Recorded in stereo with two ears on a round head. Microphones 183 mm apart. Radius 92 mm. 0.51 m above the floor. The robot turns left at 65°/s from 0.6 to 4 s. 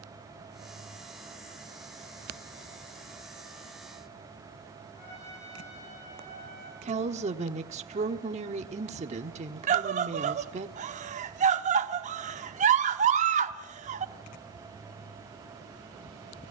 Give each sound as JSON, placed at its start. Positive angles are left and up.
{"t": 5.0, "sound": "a trumpet", "side_deg": 35, "distance_m": 9.5}
{"t": 6.8, "sound": "a woman speaking", "side_deg": -35, "distance_m": 1.2}
{"t": 9.7, "sound": "a scream", "side_deg": -35, "distance_m": 0.8}